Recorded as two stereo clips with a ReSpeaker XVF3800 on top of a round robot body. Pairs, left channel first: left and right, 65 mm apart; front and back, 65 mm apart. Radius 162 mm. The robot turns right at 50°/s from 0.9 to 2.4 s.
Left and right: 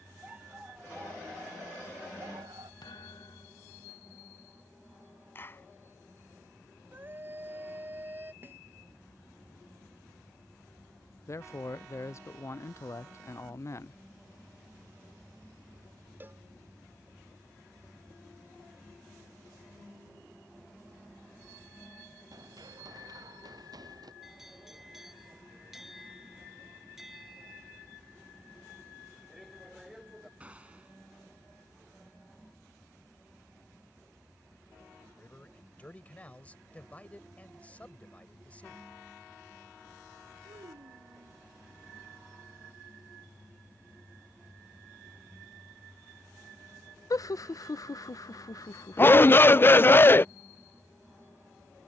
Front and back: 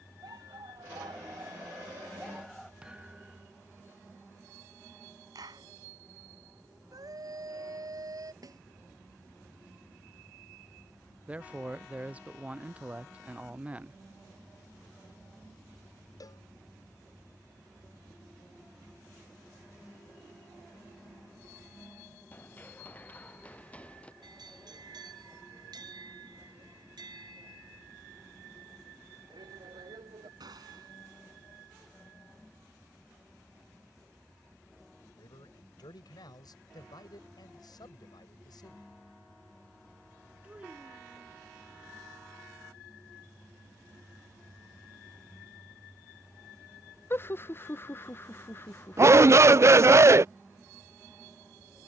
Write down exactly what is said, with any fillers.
Therefore, there is but one intellect in all men. River and dirty canals divided and subdivided the city. Oh no, there's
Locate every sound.
0.2 s a dog barking: 160° right; by 2.7 s 85° right
2.8 s a thud: 100° left
5.3 s a clap: 150° left
6.9 s a scream: 150° right
8.4 s a snare drum: 150° right
11.3 s a man speaking: 115° left
16.2 s a cowbell: 30° right
22.3 s running footsteps: 65° right; by 24.1 s 75° right
24.2 s a bell: 175° right
30.4 s a gunshot: 165° right
35.1 s a man speaking: 20° left
40.4 s a child speaking: 110° right
47.1 s laughter: 55° left
49.0 s a shout: 140° left